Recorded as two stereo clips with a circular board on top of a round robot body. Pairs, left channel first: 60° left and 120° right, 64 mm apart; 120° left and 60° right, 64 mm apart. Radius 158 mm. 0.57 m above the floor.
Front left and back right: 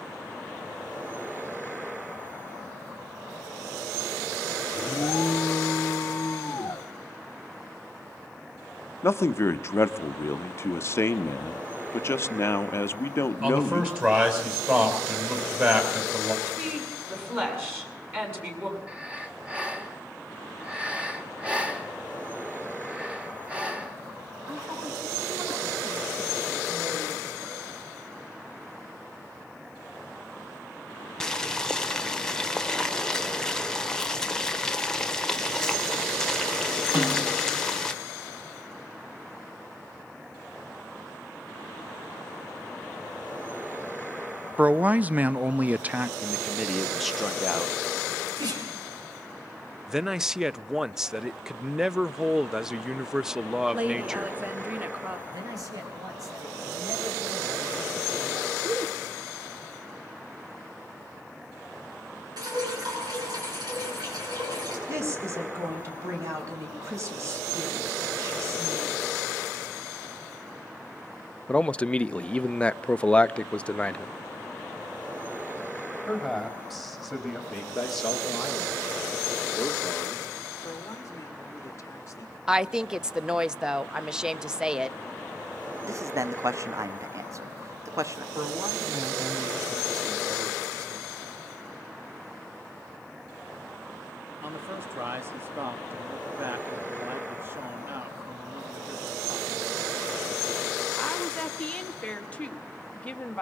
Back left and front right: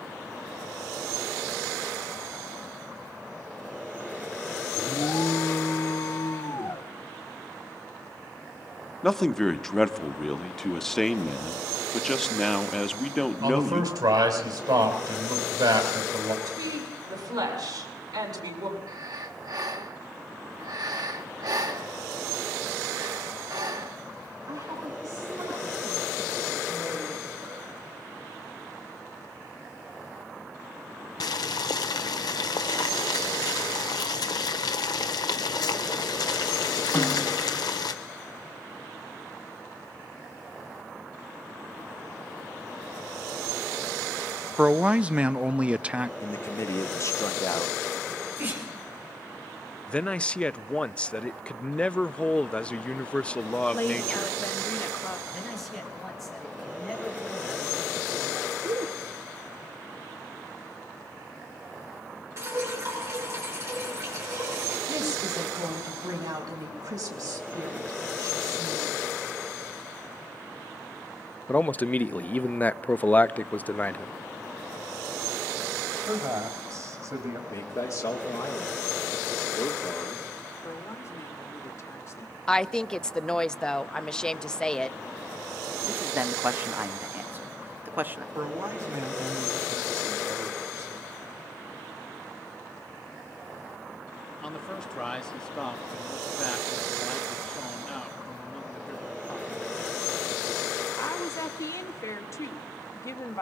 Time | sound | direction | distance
4.7 | an alarm | 95° left | 1.6 m
9.0 | a man speaking | 40° left | 1.0 m
13.4 | a man speaking | 55° right | 5.5 m
16.4 | a woman speaking | 60° right | 7.5 m
18.9 | breathing | 45° right | 1.8 m
24.5 | a woman speaking | 85° right | 8 m
31.2 | boiling | 140° left | 0.5 m
36.9 | a snare drum | straight behind | 6 m
44.6 | a man speaking | 100° right | 0.7 m
46.2 | a man speaking | 150° left | 1.1 m
48.1 | a sneeze | 115° right | 7.5 m
49.9 | a man speaking | 170° left | 0.6 m
53.7 | a woman speaking | 175° left | 1.3 m
55.3 | a man speaking | 150° right | 5 m
58.5 | a woman speaking | 65° right | 2.5 m
62.4 | dripping | 105° right | 7.5 m
64.9 | a woman speaking | 75° right | 4.5 m
71.5 | a man speaking | 105° left | 0.6 m
76.1 | a man speaking | 30° right | 2.5 m
77.5 | a man speaking | 145° left | 2 m
80.6 | a man speaking | 100° left | 1.7 m
82.5 | a woman speaking | straight behind | 0.9 m
85.8 | a man speaking | 105° right | 0.9 m
88.3 | a man speaking | 100° right | 2.5 m
94.4 | a man speaking | 165° right | 1.7 m
101.0 | a woman speaking | 125° left | 1.7 m